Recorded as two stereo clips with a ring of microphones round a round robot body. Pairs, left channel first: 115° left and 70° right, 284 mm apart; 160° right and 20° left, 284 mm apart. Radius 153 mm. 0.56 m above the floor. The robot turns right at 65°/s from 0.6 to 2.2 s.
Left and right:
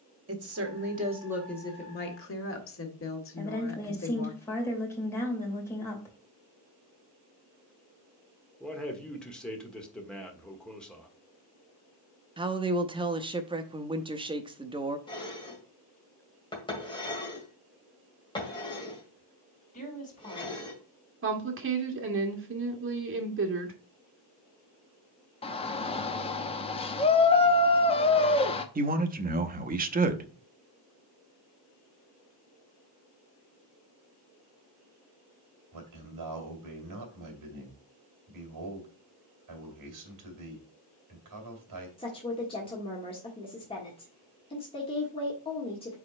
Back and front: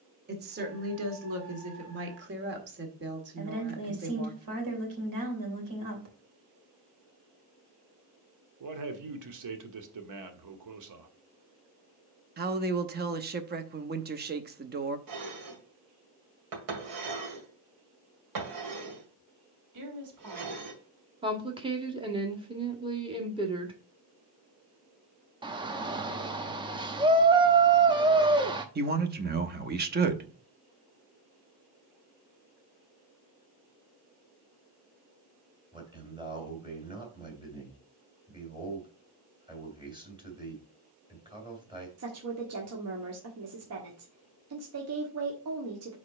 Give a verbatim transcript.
It certainly does look as if it might clear up, said Bill to Nora Evidently, it as they seemed walked. farther looking down than looking up. What have you to say to this demand, Hokosa? How they will tell the shipwreck when winter shakes the door. Dear Miss Pond, complicated and infinitely embittered. He wanted to know how he stood. But an thou obey not my bidding, behold, I will hasten to thee, and cut off thy... Such were the gentle murmurs of Missus Bennet, and they gave way only to the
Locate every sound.
0.3 s a woman speaking: 30° right, 1.8 m; by 4.4 s 75° left, 1.8 m
3.4 s a woman speaking: 30° left, 3 m
8.6 s a man speaking: 25° left, 1.3 m
12.4 s a man speaking: 5° right, 0.7 m
15.1 s dishes clattering: 40° left, 2.0 m
19.7 s a woman speaking: 50° left, 3 m
21.2 s a woman speaking: 45° right, 1.7 m
25.4 s a shout: 75° left, 0.6 m
28.8 s a man speaking: 20° right, 0.8 m
35.7 s a man speaking: 50° right, 2.5 m
42.0 s a woman speaking: 45° left, 1.4 m